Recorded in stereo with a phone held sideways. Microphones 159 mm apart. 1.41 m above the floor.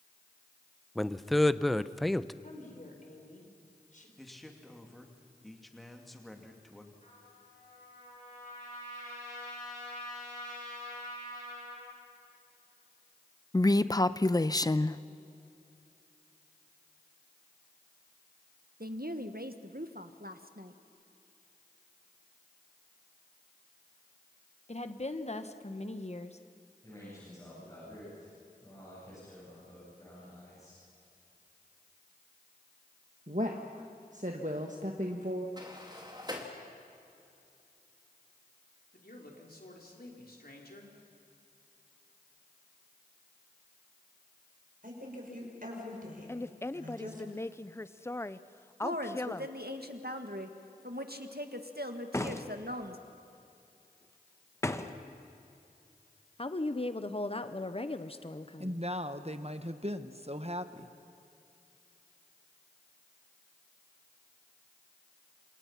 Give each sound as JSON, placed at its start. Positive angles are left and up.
{"t": 0.9, "sound": "a man speaking", "side_deg": 0, "distance_m": 0.6}
{"t": 2.4, "sound": "a woman speaking", "side_deg": 55, "distance_m": 4.5}
{"t": 4.2, "sound": "a man speaking", "side_deg": 0, "distance_m": 2.5}
{"t": 7.0, "sound": "a trumpet", "side_deg": 55, "distance_m": 10.0}
{"t": 13.5, "sound": "a woman speaking", "side_deg": 25, "distance_m": 0.6}
{"t": 18.8, "sound": "a woman speaking", "side_deg": -70, "distance_m": 1.3}
{"t": 24.7, "sound": "a woman speaking", "side_deg": 45, "distance_m": 1.3}
{"t": 26.8, "sound": "a man speaking", "side_deg": 20, "distance_m": 9.5}
{"t": 33.3, "sound": "a woman speaking", "side_deg": -55, "distance_m": 1.4}
{"t": 35.6, "sound": "a sliding door", "side_deg": -25, "distance_m": 2.5}
{"t": 38.9, "sound": "a man speaking", "side_deg": 75, "distance_m": 4.0}
{"t": 44.8, "sound": "a woman speaking", "side_deg": -60, "distance_m": 6.0}
{"t": 46.3, "sound": "a woman speaking", "side_deg": 15, "distance_m": 0.7}
{"t": 48.8, "sound": "a woman speaking", "side_deg": -80, "distance_m": 1.8}
{"t": 52.1, "sound": "a door slam", "side_deg": 20, "distance_m": 1.1}
{"t": 56.4, "sound": "a woman speaking", "side_deg": 35, "distance_m": 0.8}
{"t": 58.6, "sound": "a woman speaking", "side_deg": -40, "distance_m": 0.9}